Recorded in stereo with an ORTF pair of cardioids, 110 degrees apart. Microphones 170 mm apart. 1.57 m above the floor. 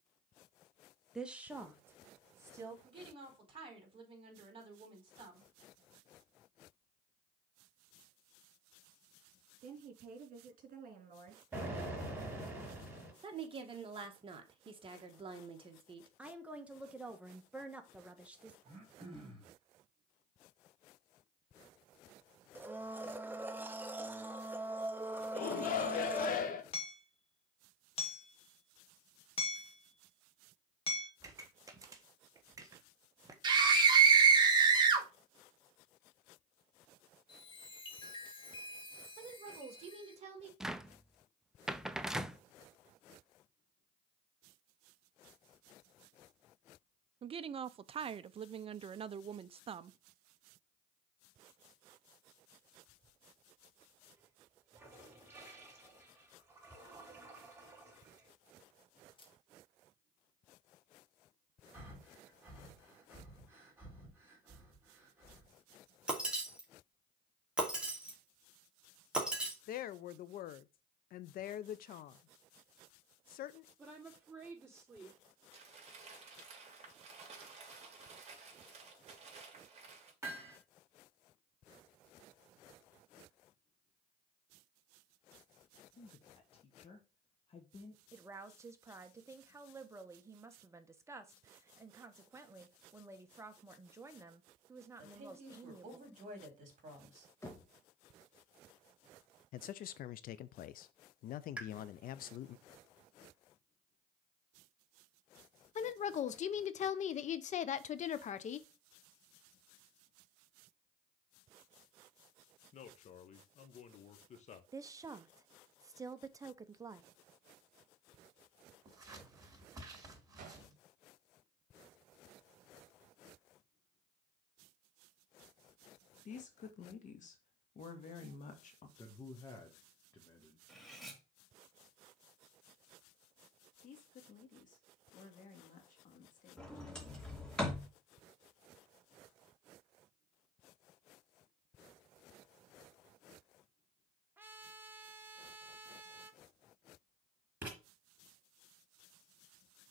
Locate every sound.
1.1 s a woman speaking: 5° right, 1.2 m; by 2.7 s 15° right, 3.5 m
2.8 s a woman speaking: 35° right, 4 m
9.6 s a woman speaking: 55° right, 3 m
11.5 s an explosion: 10° right, 4.5 m
13.2 s a woman speaking: 30° right, 1.9 m
16.2 s a woman speaking: 5° right, 1.5 m
18.6 s throat clearing: 30° right, 4 m
22.6 s a blender: 10° right, 0.8 m
25.3 s a shout: 60° left, 1.4 m
26.7 s hammering: 35° left, 2 m
31.2 s a pop: 20° right, 1.4 m
33.4 s a scream: 25° right, 3.5 m
37.3 s a chime: 30° left, 2 m
39.2 s a woman speaking: 40° right, 2.5 m
40.6 s a cupboard door: 5° right, 0.5 m
47.2 s a woman speaking: 35° right, 0.5 m
52.9 s a toilet flushing: 15° right, 4.5 m
59.2 s a camera shutter: 30° left, 2 m
61.7 s breathing: 15° right, 3.5 m
66.1 s breaking glass: 5° right, 2.5 m
69.7 s a woman speaking: 65° left, 0.6 m
73.8 s a woman speaking: 15° right, 4 m
75.5 s crumpling: 40° right, 3 m
80.2 s hammering: 15° right, 3.5 m
86.0 s a woman speaking: 35° left, 1.4 m
88.1 s a woman speaking: 15° right, 1.2 m
95.0 s a woman speaking: 50° right, 3.5 m
97.4 s knocking: 15° left, 1.7 m
99.5 s a man speaking: 65° left, 0.6 m
101.6 s a pop: 5° right, 1.0 m
105.8 s a woman speaking: 45° left, 0.8 m
112.7 s a man speaking: 45° left, 1.1 m
114.7 s a woman speaking: 20° right, 0.8 m
118.8 s scissors: 20° right, 4.5 m
120.4 s a gunshot: 55° right, 1.9 m
126.2 s a woman speaking: 50° left, 1.7 m
129.0 s a man speaking: 20° left, 1.8 m
130.7 s cutlery clinking: straight ahead, 2.0 m
133.8 s a woman speaking: 55° left, 2.5 m
136.6 s a sliding door: 5° left, 2.5 m
144.4 s a trumpet: 10° right, 1.1 m
147.6 s writing: 10° right, 4.5 m